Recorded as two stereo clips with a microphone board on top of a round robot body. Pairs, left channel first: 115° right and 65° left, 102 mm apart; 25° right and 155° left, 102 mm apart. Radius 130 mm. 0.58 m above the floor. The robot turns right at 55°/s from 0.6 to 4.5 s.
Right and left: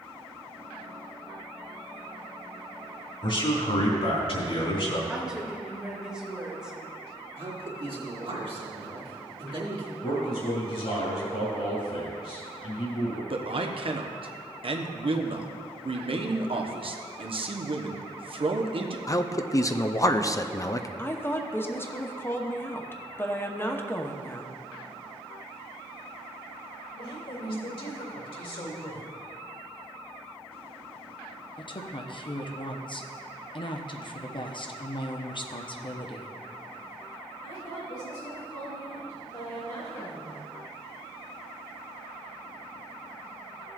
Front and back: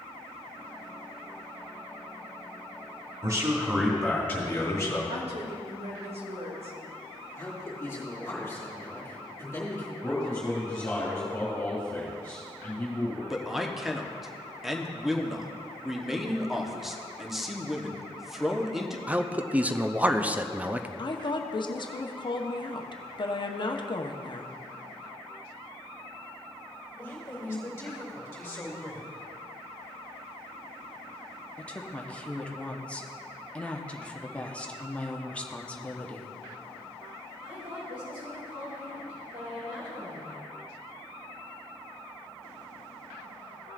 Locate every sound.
3.2 s a man speaking: 155° right, 3 m; by 5.0 s 85° right, 3 m
5.1 s a woman speaking: 150° left, 2.5 m
7.4 s a man speaking: 40° left, 2.5 m
10.0 s a man speaking: 90° right, 3 m
13.3 s a man speaking: 70° left, 1.1 m
19.1 s a man speaking: 135° right, 0.6 m
21.0 s a woman speaking: 50° right, 1.0 m
26.9 s a woman speaking: 90° right, 3 m
31.6 s a woman speaking: 100° right, 0.9 m
37.4 s a woman speaking: 165° right, 2.5 m